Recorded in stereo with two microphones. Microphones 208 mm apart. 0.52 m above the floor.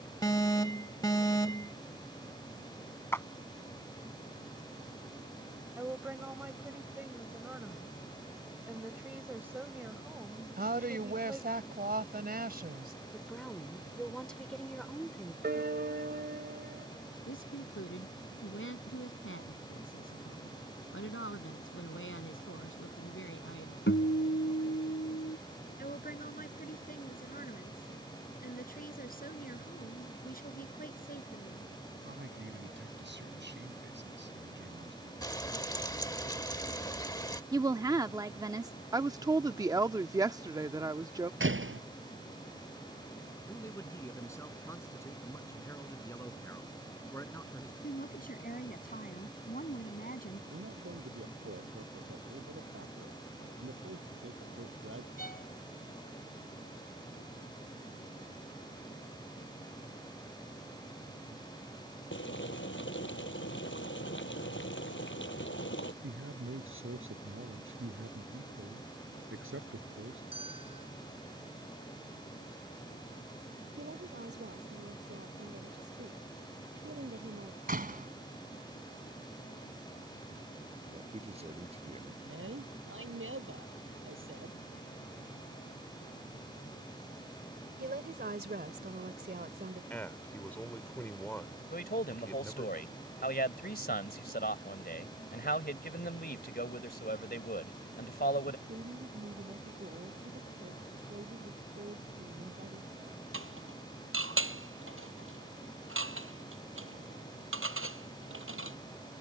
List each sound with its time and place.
0.2 s an alarm: 20° left (ahead or behind)
3.1 s a clap: 10° left (ahead or behind)
5.8 s a woman speaking: 10° right (ahead or behind)
10.6 s a woman speaking: 50° right (ahead or behind)
13.1 s a woman speaking: 5° left (ahead or behind)
15.4 s a piano: 55° right (ahead or behind)
17.3 s a woman speaking: 80° left
23.9 s a guitar: 60° left (ahead or behind)
25.8 s a woman speaking: 45° left (ahead or behind)
32.0 s a man speaking: 60° right (ahead or behind)
35.2 s frying: 20° left (ahead or behind)
37.5 s a woman speaking: 20° right (ahead or behind)
38.9 s a woman speaking: 20° right (ahead or behind)
41.4 s a door slam: 75° right (ahead or behind)
43.5 s a man speaking: 15° left (ahead or behind)
47.8 s a woman speaking: 45° left (ahead or behind)
50.5 s a man speaking: 80° right
55.2 s a violin: 45° left (ahead or behind)
62.1 s boiling: 70° left (ahead or behind)
66.0 s a man speaking: 80° right
70.3 s a bell: 25° right (ahead or behind)
73.8 s a woman speaking: 55° right (ahead or behind)
77.7 s a door slam: 45° right (ahead or behind)
80.9 s a man speaking: 30° right (ahead or behind)
82.2 s a man speaking: 75° right (ahead or behind)
87.8 s a woman speaking: 50° right (ahead or behind)
89.9 s a man speaking: 10° left (ahead or behind)
91.7 s a man speaking: 50° left (ahead or behind)
98.7 s a woman speaking: 45° right (ahead or behind)
103.3 s dishes clattering: 85° right